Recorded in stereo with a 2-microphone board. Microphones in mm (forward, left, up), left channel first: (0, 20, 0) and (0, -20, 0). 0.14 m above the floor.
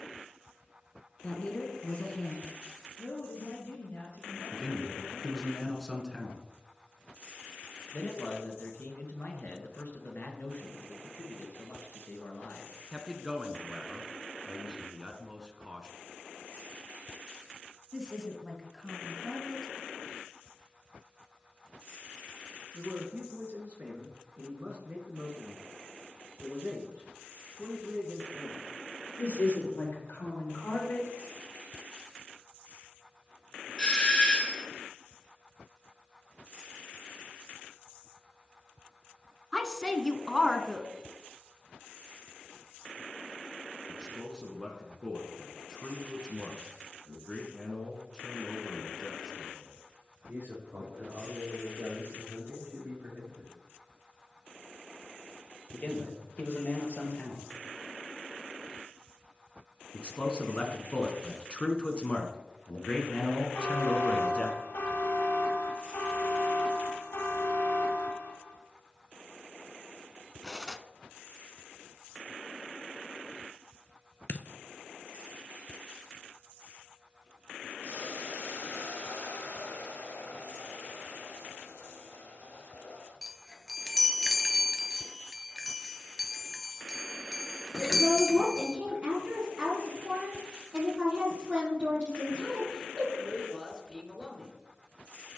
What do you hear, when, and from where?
1.2 s a woman speaking: 25° left (ahead or behind), 1.4 m
3.0 s a woman speaking: 60° left (ahead or behind), 3.5 m
4.5 s a man speaking: 5° right (ahead or behind), 1.5 m
7.9 s a man speaking: 45° left (ahead or behind), 1.6 m
12.9 s a man speaking: 20° right (ahead or behind), 1.2 m
17.9 s a woman speaking: 10° right (ahead or behind), 2.5 m
22.7 s a man speaking: 45° right (ahead or behind), 2.0 m
29.2 s a woman speaking: 65° left (ahead or behind), 3.5 m
33.8 s a doorbell: 20° left (ahead or behind), 1.7 m
39.5 s a woman speaking: 5° left (ahead or behind), 1.0 m
43.9 s a man speaking: 15° left (ahead or behind), 1.4 m
50.3 s a man speaking: 65° right (ahead or behind), 3.5 m
55.7 s a man speaking: 40° left (ahead or behind), 2.5 m
59.9 s a man speaking: 30° left (ahead or behind), 1.3 m
63.5 s a buzzer: 65° left (ahead or behind), 3.5 m
70.4 s cutlery clinking: 15° right (ahead or behind), 0.6 m
74.3 s a dropped coin: 45° left (ahead or behind), 0.6 m
77.8 s boiling: 65° left (ahead or behind), 4 m
83.2 s a chime: 5° right (ahead or behind), 0.7 m
87.8 s a woman speaking: 40° right (ahead or behind), 2.0 m
93.2 s a man speaking: 5° left (ahead or behind), 2.5 m